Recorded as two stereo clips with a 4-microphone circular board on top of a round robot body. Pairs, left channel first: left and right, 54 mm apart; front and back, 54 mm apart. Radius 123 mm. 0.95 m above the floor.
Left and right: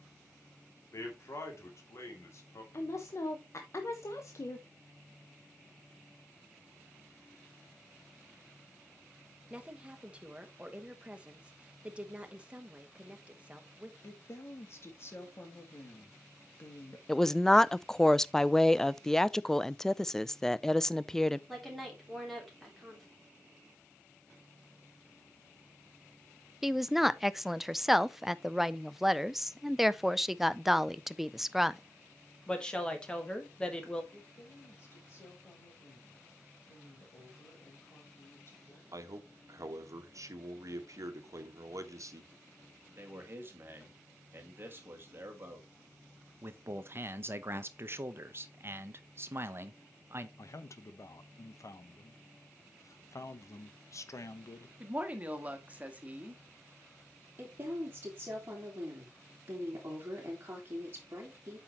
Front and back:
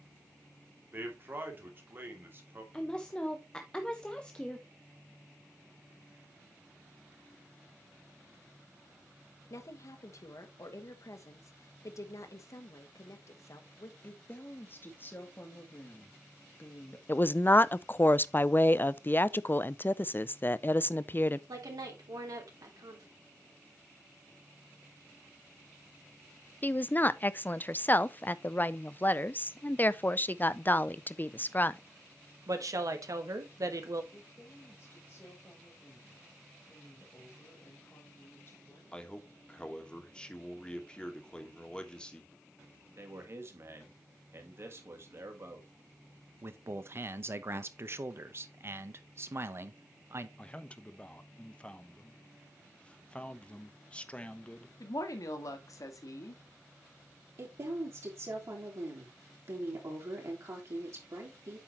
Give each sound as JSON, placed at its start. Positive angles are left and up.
{"t": 0.9, "sound": "a man speaking", "azimuth_deg": 130, "distance_m": 2.5}
{"t": 2.7, "sound": "a woman speaking", "azimuth_deg": 75, "distance_m": 1.2}
{"t": 9.5, "sound": "a woman speaking", "azimuth_deg": -20, "distance_m": 1.5}
{"t": 14.0, "sound": "a woman speaking", "azimuth_deg": 50, "distance_m": 2.5}
{"t": 17.1, "sound": "a woman speaking", "azimuth_deg": 15, "distance_m": 0.5}
{"t": 21.5, "sound": "a woman speaking", "azimuth_deg": 180, "distance_m": 3.0}
{"t": 26.6, "sound": "a woman speaking", "azimuth_deg": -10, "distance_m": 0.6}
{"t": 32.5, "sound": "a woman speaking", "azimuth_deg": 165, "distance_m": 1.7}
{"t": 34.1, "sound": "a woman speaking", "azimuth_deg": 60, "distance_m": 4.0}
{"t": 38.9, "sound": "a man speaking", "azimuth_deg": -75, "distance_m": 1.5}
{"t": 43.0, "sound": "a man speaking", "azimuth_deg": -140, "distance_m": 2.0}
{"t": 46.4, "sound": "a man speaking", "azimuth_deg": -135, "distance_m": 0.9}
{"t": 50.4, "sound": "a man speaking", "azimuth_deg": 70, "distance_m": 1.1}
{"t": 54.8, "sound": "a woman speaking", "azimuth_deg": -25, "distance_m": 1.8}
{"t": 57.4, "sound": "a woman speaking", "azimuth_deg": -145, "distance_m": 3.0}